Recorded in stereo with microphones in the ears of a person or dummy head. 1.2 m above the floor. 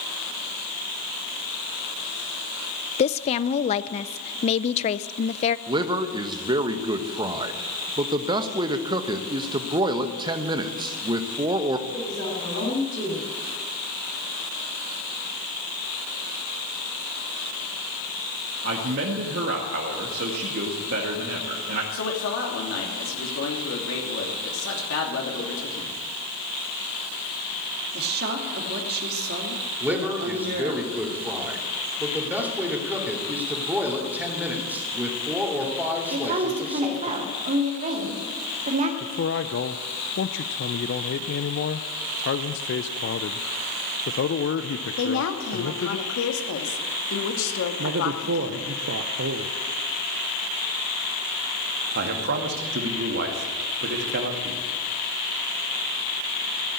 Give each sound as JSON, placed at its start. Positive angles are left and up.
{"t": 3.0, "sound": "a woman speaking", "side_deg": 40, "distance_m": 0.5}
{"t": 5.7, "sound": "a man speaking", "side_deg": -25, "distance_m": 1.2}
{"t": 11.9, "sound": "a woman speaking", "side_deg": 70, "distance_m": 7.5}
{"t": 18.6, "sound": "a man speaking", "side_deg": -55, "distance_m": 1.8}
{"t": 21.9, "sound": "a man speaking", "side_deg": 75, "distance_m": 3.0}
{"t": 27.9, "sound": "a woman speaking", "side_deg": -50, "distance_m": 2.0}
{"t": 29.8, "sound": "a man speaking", "side_deg": -5, "distance_m": 2.5}
{"t": 36.1, "sound": "a woman speaking", "side_deg": -40, "distance_m": 2.5}
{"t": 39.0, "sound": "a man speaking", "side_deg": 55, "distance_m": 0.6}
{"t": 45.0, "sound": "a woman speaking", "side_deg": 70, "distance_m": 1.6}
{"t": 47.8, "sound": "a man speaking", "side_deg": -65, "distance_m": 0.6}
{"t": 52.0, "sound": "a man speaking", "side_deg": -55, "distance_m": 2.0}